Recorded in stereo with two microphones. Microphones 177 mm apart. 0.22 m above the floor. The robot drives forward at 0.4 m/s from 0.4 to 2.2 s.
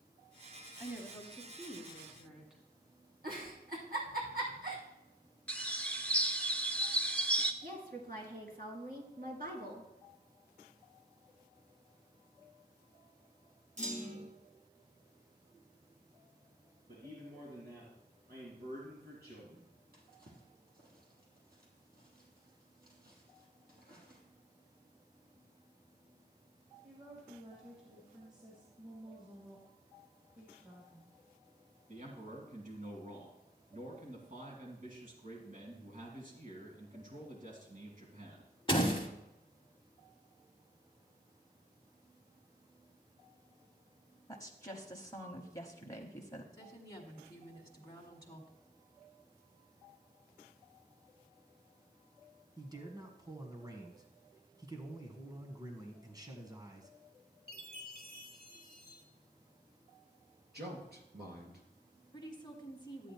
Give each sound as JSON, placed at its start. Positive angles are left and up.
{"t": 0.8, "sound": "a woman speaking", "side_deg": -5, "distance_m": 1.3}
{"t": 3.2, "sound": "a giggle", "side_deg": -55, "distance_m": 3.0}
{"t": 5.5, "sound": "a bird", "side_deg": 10, "distance_m": 0.8}
{"t": 7.6, "sound": "a woman speaking", "side_deg": -55, "distance_m": 2.5}
{"t": 13.8, "sound": "a clunk", "side_deg": -45, "distance_m": 2.5}
{"t": 16.9, "sound": "a man speaking", "side_deg": -65, "distance_m": 3.0}
{"t": 19.9, "sound": "a drawer", "side_deg": -60, "distance_m": 3.5}
{"t": 26.8, "sound": "a woman speaking", "side_deg": -30, "distance_m": 3.0}
{"t": 31.9, "sound": "a man speaking", "side_deg": -50, "distance_m": 2.0}
{"t": 38.7, "sound": "a door slam", "side_deg": 30, "distance_m": 1.2}
{"t": 44.3, "sound": "a woman speaking", "side_deg": 20, "distance_m": 1.0}
{"t": 46.5, "sound": "a woman speaking", "side_deg": 20, "distance_m": 1.8}
{"t": 52.6, "sound": "a man speaking", "side_deg": -20, "distance_m": 1.4}
{"t": 57.5, "sound": "a chime", "side_deg": -55, "distance_m": 1.0}
{"t": 60.5, "sound": "a man speaking", "side_deg": -70, "distance_m": 3.5}
{"t": 62.1, "sound": "a woman speaking", "side_deg": 25, "distance_m": 1.6}